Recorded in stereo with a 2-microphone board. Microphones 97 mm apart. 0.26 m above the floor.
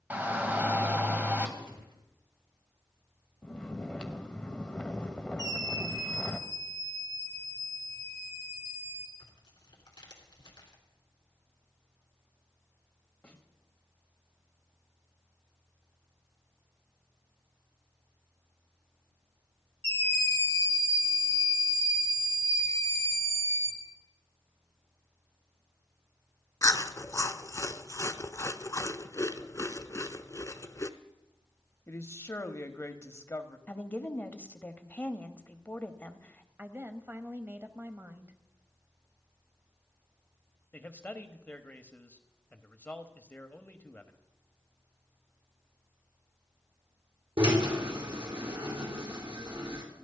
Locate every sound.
0.1 s a shout: 20° right (ahead or behind), 1.8 m
1.6 s a gunshot: 55° right (ahead or behind), 3.5 m
3.4 s snoring: 10° left (ahead or behind), 1.1 m
5.4 s a scream: 40° right (ahead or behind), 2.0 m
9.2 s tearing paper: 45° left (ahead or behind), 3 m
13.2 s a snare drum: 15° left (ahead or behind), 1.6 m
19.8 s a scream: 75° right (ahead or behind), 5 m
26.6 s chewing: 35° left (ahead or behind), 0.7 m
31.9 s a woman speaking: 25° left (ahead or behind), 1.0 m
33.7 s a woman speaking: 15° left (ahead or behind), 0.9 m
36.6 s a woman speaking: 25° right (ahead or behind), 1.0 m
40.7 s a man speaking: 15° left (ahead or behind), 0.9 m
47.4 s a drill: 60° right (ahead or behind), 4.5 m